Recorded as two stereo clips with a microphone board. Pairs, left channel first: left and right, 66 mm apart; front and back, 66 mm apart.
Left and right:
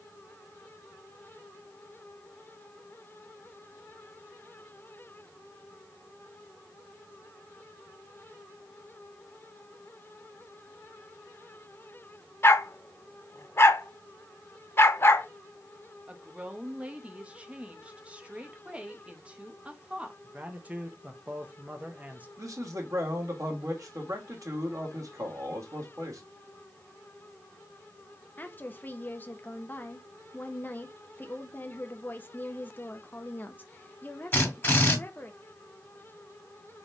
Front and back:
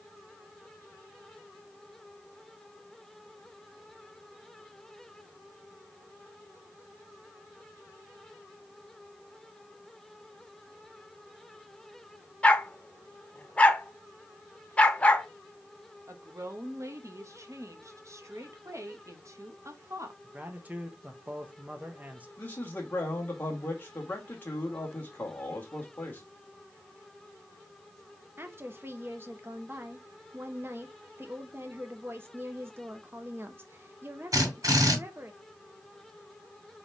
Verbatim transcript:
A grown lady is changed straightway into a fop. Gratitude of both mother and son. This is the ground upon which the rectitude of his cause was placed. After three years had gone by, one night the old man heard a voice near his door calling out, "Your Reverence, Your Reverence."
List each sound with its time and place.
12.4 s a dog barking: 60° left, 0.6 m
16.1 s a woman speaking: 155° right, 1.0 m
20.2 s a man speaking: 135° right, 1.0 m
22.4 s a man speaking: 60° right, 1.7 m
28.4 s a woman speaking: 140° left, 0.7 m
34.3 s a drill: 150° left, 3 m